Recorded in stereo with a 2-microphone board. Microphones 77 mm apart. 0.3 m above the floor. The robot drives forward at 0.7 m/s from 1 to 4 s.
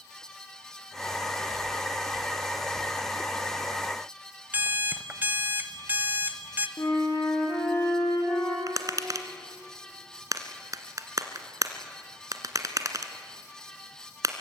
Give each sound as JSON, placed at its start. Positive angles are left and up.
{"t": 4.5, "sound": "an alarm clock", "side_deg": -25, "distance_m": 0.8}
{"t": 6.8, "sound": "a flute", "side_deg": 45, "distance_m": 8.0}
{"t": 8.7, "sound": "tapping", "side_deg": -50, "distance_m": 1.6}